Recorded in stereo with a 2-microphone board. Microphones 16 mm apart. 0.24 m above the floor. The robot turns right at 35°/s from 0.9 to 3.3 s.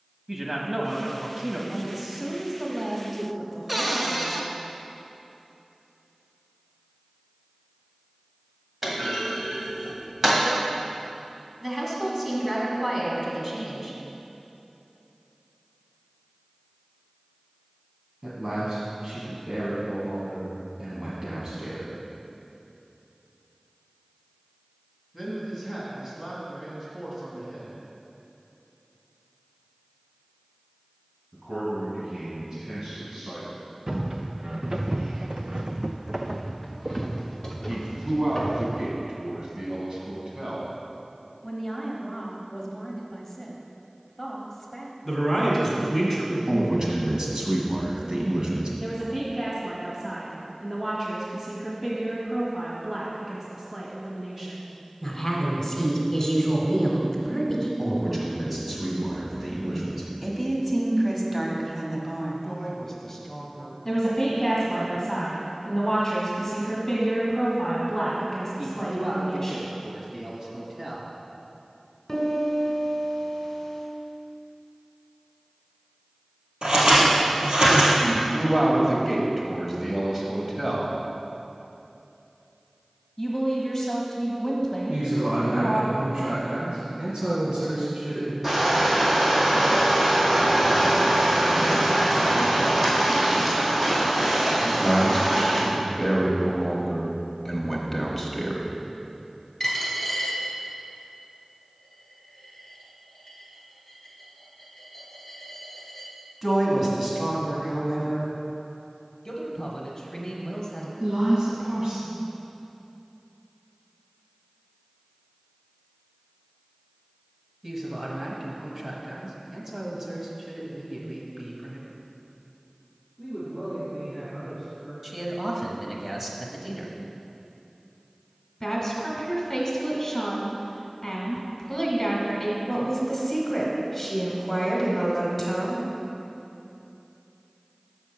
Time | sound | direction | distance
0.3 | a man speaking | 25° right (ahead or behind) | 1.1 m
1.7 | a woman speaking | 15° right (ahead or behind) | 1.0 m
3.7 | a cupboard door | 10° right (ahead or behind) | 0.8 m
8.8 | a clunk | 20° right (ahead or behind) | 1.7 m
11.6 | a woman speaking | 15° right (ahead or behind) | 1.5 m
18.2 | a man speaking | 50° right (ahead or behind) | 1.6 m
25.1 | a man speaking | 20° right (ahead or behind) | 1.8 m
31.3 | a man speaking | 45° right (ahead or behind) | 2 m
33.9 | footsteps | 50° right (ahead or behind) | 1.5 m
37.7 | a man speaking | 50° right (ahead or behind) | 1.7 m
41.4 | a woman speaking | 20° left (ahead or behind) | 0.9 m
45.0 | a man speaking | 10° right (ahead or behind) | 1.7 m
46.5 | a man speaking | 50° right (ahead or behind) | 1.5 m
48.8 | a woman speaking | 25° right (ahead or behind) | 1.4 m
55.0 | a woman speaking | 15° left (ahead or behind) | 1.5 m
57.8 | a man speaking | 15° right (ahead or behind) | 2 m
60.2 | a woman speaking | 5° right (ahead or behind) | 1.3 m
62.4 | a woman speaking | 20° left (ahead or behind) | 1.1 m
63.9 | a woman speaking | 25° left (ahead or behind) | 1.6 m
68.6 | a man speaking | 35° right (ahead or behind) | 1.4 m
72.1 | a piano | 20° left (ahead or behind) | 1.8 m
76.6 | scissors | 70° right (ahead or behind) | 2.5 m
78.0 | a man speaking | 20° right (ahead or behind) | 1.3 m
83.2 | a woman speaking | 25° left (ahead or behind) | 1.3 m
84.9 | a man speaking | 60° right (ahead or behind) | 2.5 m
88.4 | crushing | 15° right (ahead or behind) | 2.5 m
94.6 | a man speaking | 5° left (ahead or behind) | 1.0 m
99.6 | a dropped coin | 15° left (ahead or behind) | 1.8 m
106.4 | a woman speaking | 20° right (ahead or behind) | 1.8 m
109.2 | a man speaking | 30° left (ahead or behind) | 1.1 m
111.0 | a woman speaking | 50° right (ahead or behind) | 1.7 m
117.6 | a man speaking | 30° right (ahead or behind) | 1.3 m
123.2 | a man speaking | 10° right (ahead or behind) | 2.5 m
125.0 | a man speaking | 10° right (ahead or behind) | 1.0 m
128.6 | a woman speaking | 20° left (ahead or behind) | 1.6 m
132.7 | a woman speaking | 15° left (ahead or behind) | 1.4 m